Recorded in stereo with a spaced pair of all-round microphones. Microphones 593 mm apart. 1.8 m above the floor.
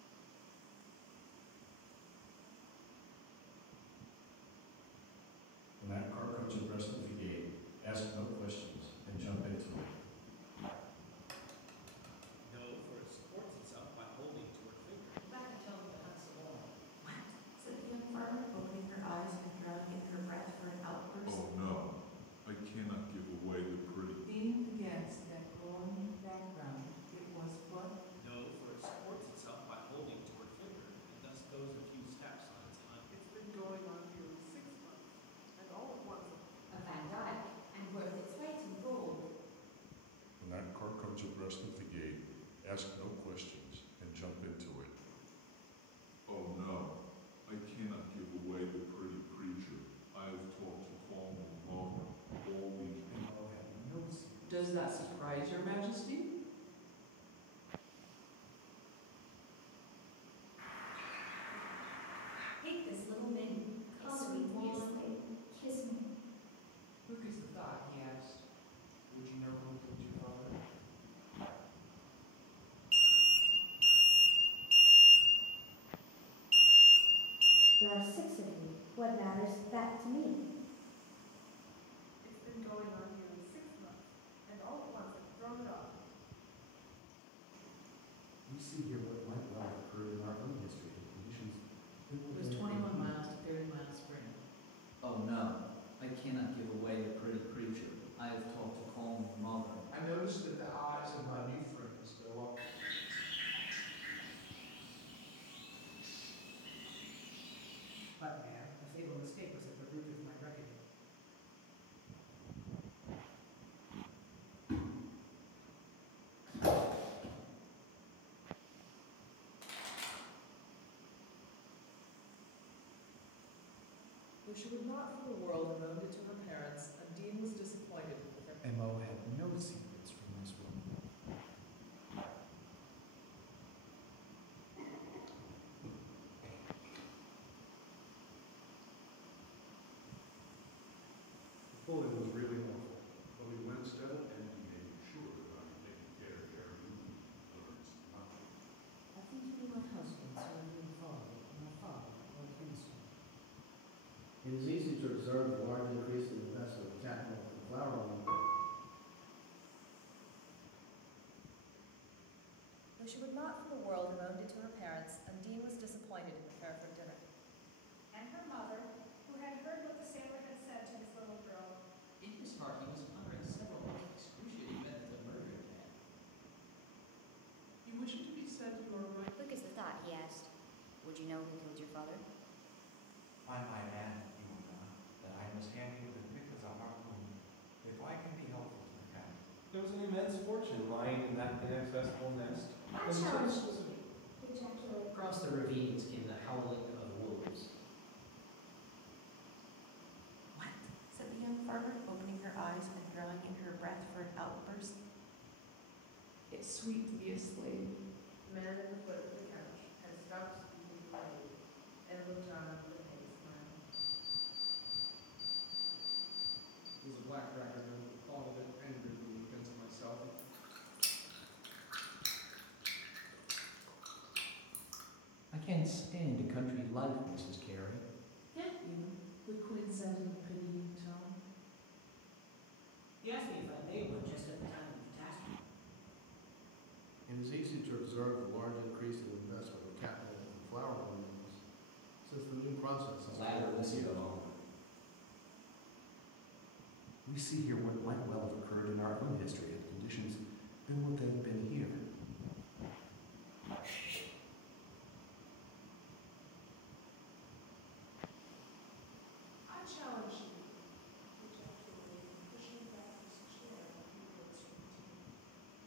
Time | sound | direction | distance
5.8 | a man speaking | 45° left (ahead or behind) | 1.8 m
11.1 | a crack | 45° right (ahead or behind) | 0.7 m
12.4 | a man speaking | 20° right (ahead or behind) | 0.5 m
15.2 | a man speaking | 65° left (ahead or behind) | 1.9 m
17.0 | a woman speaking | 25° left (ahead or behind) | 1.1 m
21.3 | a man speaking | 25° left (ahead or behind) | 0.6 m
24.3 | a woman speaking | 20° left (ahead or behind) | 1.6 m
28.2 | a man speaking | 30° left (ahead or behind) | 0.7 m
33.1 | a woman speaking | centre (ahead or behind) | 0.8 m
36.7 | a woman speaking | 5° right (ahead or behind) | 1.7 m
40.4 | a man speaking | 80° right | 0.7 m
46.3 | a man speaking | 30° right (ahead or behind) | 1.3 m
53.1 | a man speaking | 35° left (ahead or behind) | 1.3 m
54.4 | a woman speaking | 20° right (ahead or behind) | 1.0 m
60.6 | a bird | 75° left (ahead or behind) | 1.9 m
62.6 | a woman speaking | 55° left (ahead or behind) | 1.7 m
64.0 | a woman speaking | 40° left (ahead or behind) | 1.3 m
67.0 | a woman speaking | 65° left (ahead or behind) | 0.9 m
72.9 | an alarm | 40° right (ahead or behind) | 0.6 m
77.8 | a woman speaking | 5° left (ahead or behind) | 0.6 m
82.2 | a woman speaking | 20° left (ahead or behind) | 1.3 m
88.5 | a man speaking | 10° left (ahead or behind) | 1.8 m
92.3 | a woman speaking | 35° right (ahead or behind) | 0.6 m
95.0 | a man speaking | 50° left (ahead or behind) | 1.1 m
99.9 | a man speaking | 40° left (ahead or behind) | 1.4 m
102.6 | a bird | 15° left (ahead or behind) | 1.6 m
108.2 | a man speaking | 45° right (ahead or behind) | 1.0 m
114.7 | a thud | 25° right (ahead or behind) | 1.6 m
119.6 | a pop | 60° left (ahead or behind) | 1.1 m
124.5 | a woman speaking | 15° left (ahead or behind) | 0.6 m
128.6 | a man speaking | 75° right (ahead or behind) | 0.7 m
134.8 | writing | 20° right (ahead or behind) | 0.6 m
141.7 | a man speaking | 20° left (ahead or behind) | 0.7 m
144.3 | a man speaking | 45° left (ahead or behind) | 1.0 m
149.2 | a woman speaking | 40° right (ahead or behind) | 1.9 m
154.4 | a man speaking | 20° right (ahead or behind) | 1.1 m
158.3 | a piano | 25° right (ahead or behind) | 1.2 m
163.0 | a woman speaking | 55° right (ahead or behind) | 0.5 m
168.1 | a woman speaking | 80° left | 1.3 m
172.2 | a man speaking | 30° left (ahead or behind) | 1.1 m
177.8 | a woman speaking | 45° right (ahead or behind) | 0.7 m
179.4 | a woman speaking | 70° right (ahead or behind) | 0.5 m
183.5 | a man speaking | 55° left (ahead or behind) | 1.1 m
189.7 | a man speaking | 40° right (ahead or behind) | 1.9 m
192.9 | a woman speaking | 15° right (ahead or behind) | 1.3 m
195.1 | a man speaking | 25° left (ahead or behind) | 1.4 m
200.6 | a woman speaking | 45° right (ahead or behind) | 0.6 m
206.5 | a woman speaking | 10° right (ahead or behind) | 0.8 m
208.5 | a woman speaking | 40° left (ahead or behind) | 1.7 m
213.9 | an alarm clock | 40° left (ahead or behind) | 1.5 m
217.0 | a man speaking | 20° right (ahead or behind) | 1.3 m
220.4 | chewing | 25° right (ahead or behind) | 0.6 m
225.5 | a man speaking | centre (ahead or behind) | 1.0 m
228.5 | a woman speaking | 10° left (ahead or behind) | 0.9 m
233.2 | a man speaking | 25° left (ahead or behind) | 1.1 m
237.3 | a man speaking | 40° right (ahead or behind) | 0.6 m
243.3 | a man speaking | 15° left (ahead or behind) | 1.3 m
247.3 | a man speaking | 40° left (ahead or behind) | 0.7 m
253.8 | cutlery clinking | 15° left (ahead or behind) | 1.6 m
259.7 | a woman speaking | 20° left (ahead or behind) | 1.5 m